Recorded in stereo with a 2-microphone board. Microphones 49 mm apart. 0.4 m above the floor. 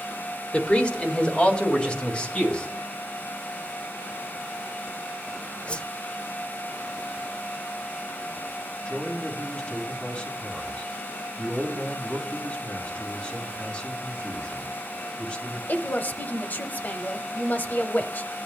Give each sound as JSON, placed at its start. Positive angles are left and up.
{"t": 0.5, "sound": "a man speaking", "side_deg": 25, "distance_m": 1.5}
{"t": 5.7, "sound": "a whoosh", "side_deg": 25, "distance_m": 0.7}
{"t": 8.8, "sound": "a man speaking", "side_deg": 20, "distance_m": 3.5}
{"t": 15.7, "sound": "a woman speaking", "side_deg": 40, "distance_m": 1.0}